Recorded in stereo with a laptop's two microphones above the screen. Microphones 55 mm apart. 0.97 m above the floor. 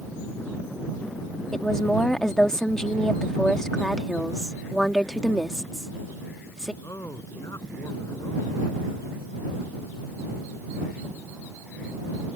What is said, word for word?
It was more as though some genie of the forest-clad hills wandered through the mists. Si- oh, not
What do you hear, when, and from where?
1.5 s a woman speaking: 10° left (ahead or behind)
6.8 s a man speaking: 85° left